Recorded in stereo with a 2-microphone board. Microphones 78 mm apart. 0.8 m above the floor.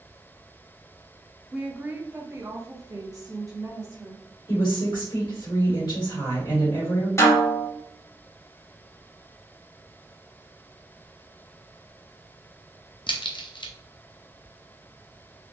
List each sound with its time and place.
1.5 s a woman speaking: 5° right (ahead or behind), 0.6 m; by 4.2 s 50° right (ahead or behind), 1.4 m
4.5 s a woman speaking: 80° left, 1.9 m
7.2 s a snare drum: 40° left (ahead or behind), 1.9 m
13.1 s a crack: 85° left, 0.6 m